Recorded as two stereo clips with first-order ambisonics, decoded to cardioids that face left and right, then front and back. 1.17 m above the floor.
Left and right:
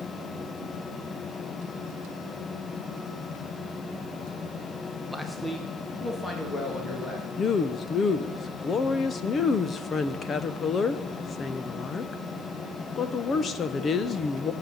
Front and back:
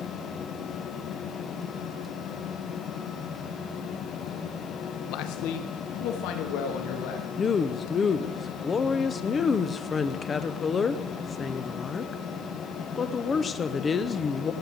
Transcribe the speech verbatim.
Lastly, you will find a well on your left. News, news, glorious news, friend Caterpillar, sang the lark. But the worst of it is you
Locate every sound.
5.1 s a man speaking: 5° left, 1.0 m; by 7.2 s 25° left, 2.5 m
7.4 s a woman speaking: 50° left, 0.7 m